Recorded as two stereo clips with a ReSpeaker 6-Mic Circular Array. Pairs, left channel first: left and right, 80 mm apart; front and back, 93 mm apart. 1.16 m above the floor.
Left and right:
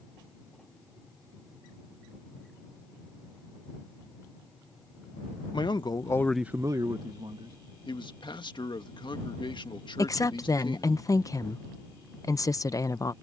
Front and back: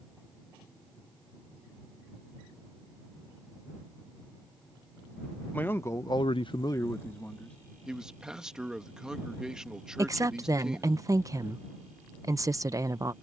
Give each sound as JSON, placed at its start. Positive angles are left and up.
{"t": 5.5, "sound": "a man speaking", "azimuth_deg": 70}
{"t": 7.8, "sound": "a man speaking", "azimuth_deg": 100}
{"t": 10.0, "sound": "a woman speaking", "azimuth_deg": 130}